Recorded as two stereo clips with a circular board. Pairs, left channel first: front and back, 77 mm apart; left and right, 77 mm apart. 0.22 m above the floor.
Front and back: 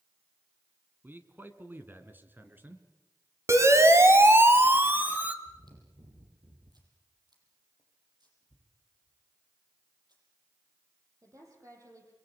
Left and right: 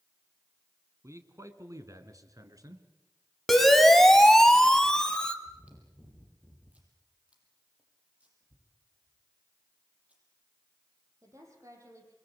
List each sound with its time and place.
1.0 s a man speaking: 125° right, 2 m; by 2.9 s 120° right, 3 m
3.5 s a siren: straight behind, 2.5 m; by 5.3 s 150° left, 2 m
5.5 s chewing: 160° right, 7 m
11.2 s a woman speaking: 135° right, 9 m